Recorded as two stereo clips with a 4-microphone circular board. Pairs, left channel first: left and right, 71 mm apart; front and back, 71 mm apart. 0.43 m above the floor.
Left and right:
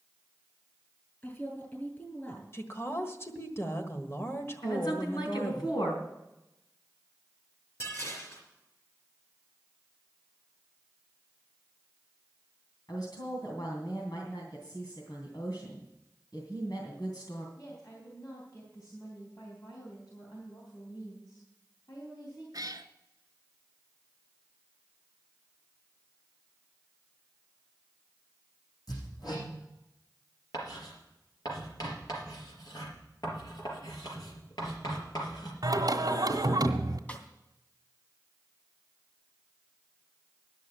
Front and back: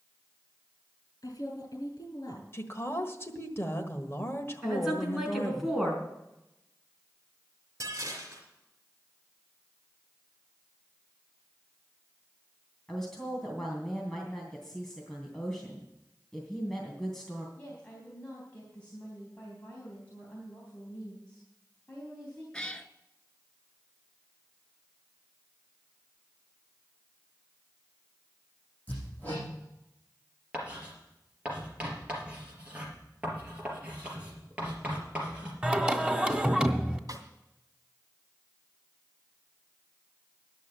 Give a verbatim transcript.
She caused to be dug a large I've had hole in something the like it garden. before. I was told that while a man might not get seasick on the ocean, if he met a good storm, Yet I would not get this money by violent or unlawful means. I only think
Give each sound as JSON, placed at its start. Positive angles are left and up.
{"t": 1.2, "sound": "a woman speaking", "azimuth_deg": 30, "distance_m": 4.5}
{"t": 2.5, "sound": "a woman speaking", "azimuth_deg": 45, "distance_m": 1.5}
{"t": 4.6, "sound": "a woman speaking", "azimuth_deg": 95, "distance_m": 5.0}
{"t": 7.8, "sound": "dishes clattering", "azimuth_deg": 135, "distance_m": 4.0}
{"t": 12.9, "sound": "a woman speaking", "azimuth_deg": 85, "distance_m": 3.0}
{"t": 17.6, "sound": "a woman speaking", "azimuth_deg": 70, "distance_m": 3.5}
{"t": 22.5, "sound": "a cat meowing", "azimuth_deg": -75, "distance_m": 0.7}
{"t": 28.9, "sound": "hammering", "azimuth_deg": 65, "distance_m": 7.0}
{"t": 30.5, "sound": "writing", "azimuth_deg": 110, "distance_m": 4.0}
{"t": 35.6, "sound": "singing", "azimuth_deg": -100, "distance_m": 1.2}
{"t": 37.1, "sound": "a snare drum", "azimuth_deg": 155, "distance_m": 2.5}